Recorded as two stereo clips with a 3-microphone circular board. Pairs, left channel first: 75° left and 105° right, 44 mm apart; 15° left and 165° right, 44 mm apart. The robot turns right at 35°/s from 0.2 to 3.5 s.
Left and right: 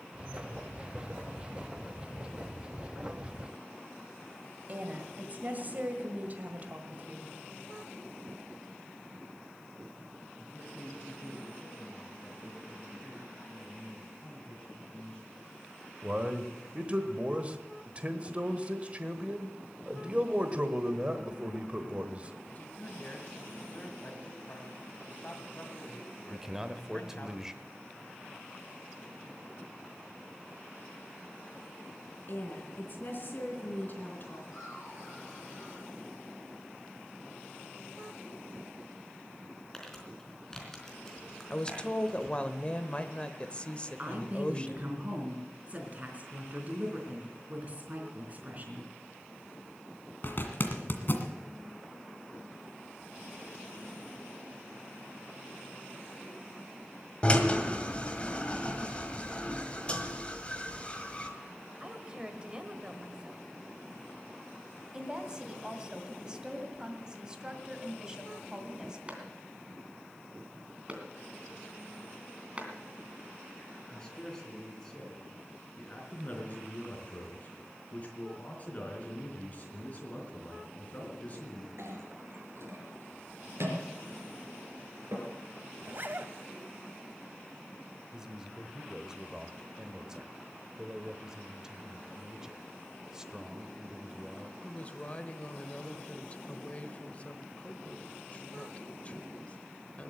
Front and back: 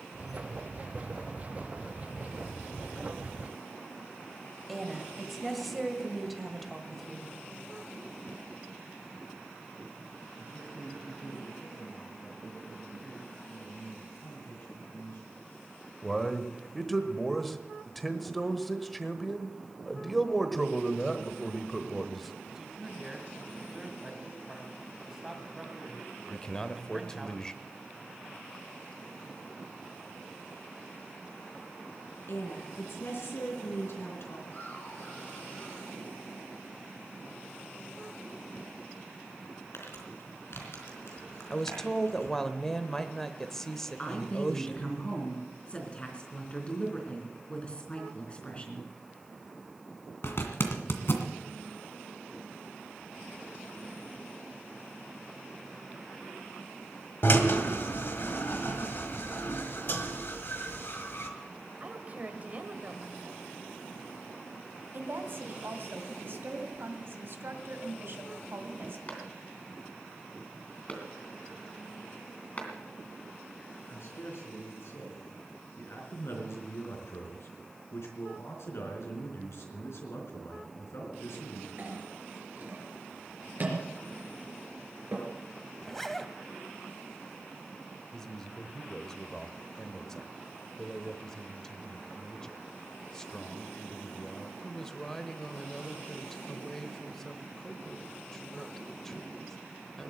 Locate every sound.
4.7 s a woman speaking: 80° right, 2.0 m
10.4 s a man speaking: 5° left, 3.5 m
16.0 s a man speaking: 75° right, 1.1 m
22.5 s a man speaking: 115° left, 2.5 m
26.3 s a man speaking: 45° right, 0.9 m
32.3 s a woman speaking: 35° left, 3.5 m
34.5 s laughter: 25° right, 8 m
39.7 s crumpling: 5° right, 4 m
41.5 s a woman speaking: 85° left, 0.9 m
44.0 s a woman speaking: 50° right, 3.5 m
50.2 s a zipper: 35° left, 2.0 m
57.2 s a drill: 20° left, 1.7 m
61.8 s a woman speaking: 160° right, 1.7 m
64.9 s a woman speaking: 175° right, 1.8 m
69.1 s a clap: 45° right, 2.5 m
73.9 s a man speaking: straight ahead, 4 m
75.8 s a man speaking: 20° left, 4 m
81.8 s a clink: 125° right, 4 m
85.8 s a zipper: 70° right, 0.8 m
88.1 s a man speaking: 50° right, 1.0 m
94.6 s a woman speaking: 85° left, 0.9 m